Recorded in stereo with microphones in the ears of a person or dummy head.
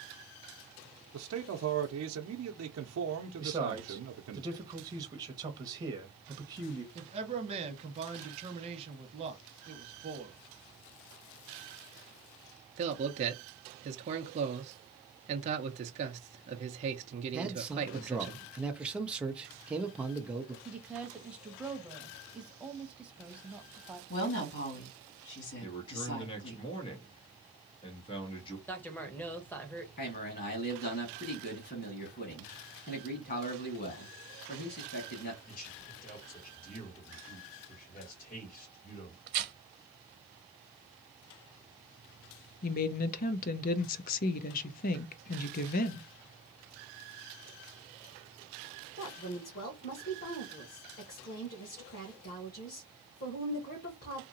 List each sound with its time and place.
1.1 s a man speaking: 80° right, 0.6 m
3.4 s a man speaking: 25° right (ahead or behind), 1.1 m
7.0 s a man speaking: 35° right (ahead or behind), 1.1 m
12.8 s a man speaking: 35° right (ahead or behind), 0.5 m
17.3 s a man speaking: 10° right (ahead or behind), 0.6 m
20.6 s a woman speaking: 5° right (ahead or behind), 0.7 m
24.1 s a woman speaking: 60° left (ahead or behind), 2 m
25.6 s a man speaking: 25° left (ahead or behind), 1.3 m
28.7 s a man speaking: 5° left (ahead or behind), 0.7 m
30.0 s a man speaking: 45° left (ahead or behind), 1.2 m
35.5 s a man speaking: 45° left (ahead or behind), 1.7 m
39.3 s tearing paper: 55° right (ahead or behind), 0.8 m
42.6 s a woman speaking: 45° left (ahead or behind), 0.5 m
49.0 s a woman speaking: 45° left (ahead or behind), 1.0 m